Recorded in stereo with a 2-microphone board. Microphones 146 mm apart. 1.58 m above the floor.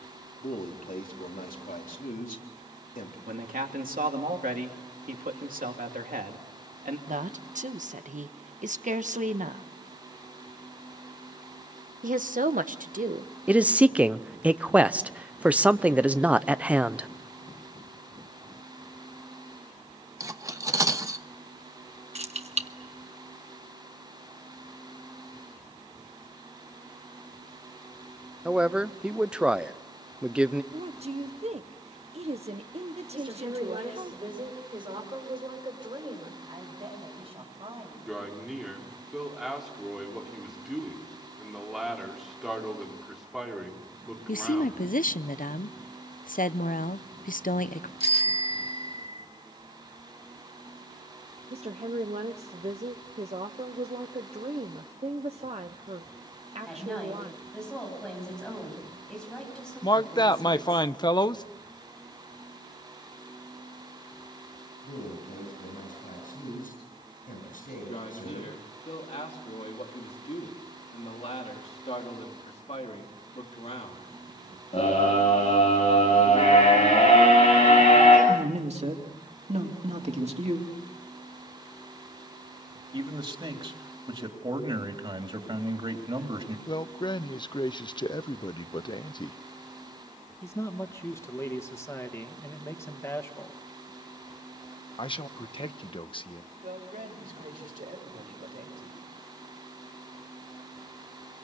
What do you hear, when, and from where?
0.4 s a man speaking: 80° left, 3.5 m
3.3 s a man speaking: 85° right, 2.5 m
7.1 s a woman speaking: 65° right (ahead or behind), 1.0 m
12.0 s a woman speaking: 75° right (ahead or behind), 1.0 m
13.5 s a man speaking: 10° right (ahead or behind), 0.6 m
20.2 s cutlery clinking: 25° right (ahead or behind), 0.8 m
22.1 s keys jangling: 50° right (ahead or behind), 1.1 m
28.4 s a man speaking: 5° right (ahead or behind), 0.6 m
30.7 s a woman speaking: 50° right (ahead or behind), 1.2 m
33.1 s a woman speaking: 35° right (ahead or behind), 6 m
36.5 s a woman speaking: 40° right (ahead or behind), 8 m
38.1 s a man speaking: 5° right (ahead or behind), 4.5 m
44.3 s a woman speaking: 80° left, 0.7 m
48.0 s a bicycle bell: 45° right (ahead or behind), 2.5 m
51.5 s a woman speaking: 50° right (ahead or behind), 0.9 m
56.7 s a woman speaking: 5° left (ahead or behind), 9 m
59.8 s a man speaking: 30° left (ahead or behind), 0.8 m
64.8 s a man speaking: 80° left, 8 m
67.9 s a man speaking: 50° left (ahead or behind), 3.5 m
74.7 s a scream: 50° left (ahead or behind), 9.5 m
78.3 s a man speaking: 50° right (ahead or behind), 3 m
82.9 s a man speaking: 35° right (ahead or behind), 3 m
86.7 s a man speaking: 35° left (ahead or behind), 0.7 m
90.4 s a man speaking: 20° left (ahead or behind), 1.6 m
95.0 s a man speaking: 40° left (ahead or behind), 1.0 m
96.6 s a man speaking: 85° right, 5.5 m